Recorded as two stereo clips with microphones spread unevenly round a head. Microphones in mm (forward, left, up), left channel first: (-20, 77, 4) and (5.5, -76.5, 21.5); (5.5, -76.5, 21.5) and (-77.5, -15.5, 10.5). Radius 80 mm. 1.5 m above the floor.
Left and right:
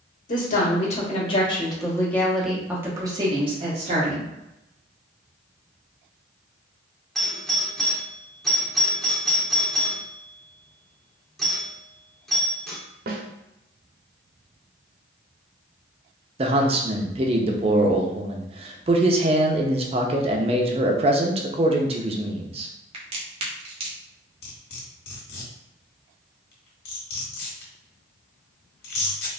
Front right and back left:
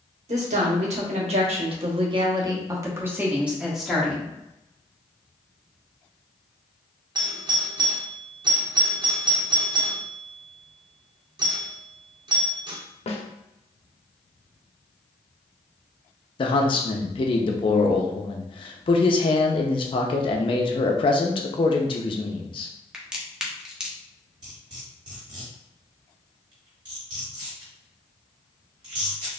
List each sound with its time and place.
0.3 s a woman speaking: 140° left, 1.6 m; by 4.3 s 120° right, 1.6 m
7.2 s a doorbell: 175° right, 0.9 m
13.1 s a snare drum: 55° right, 0.8 m
16.4 s a man speaking: 40° right, 0.6 m
22.9 s a crack: 135° right, 1.1 m
24.4 s cutlery clinking: 80° left, 1.6 m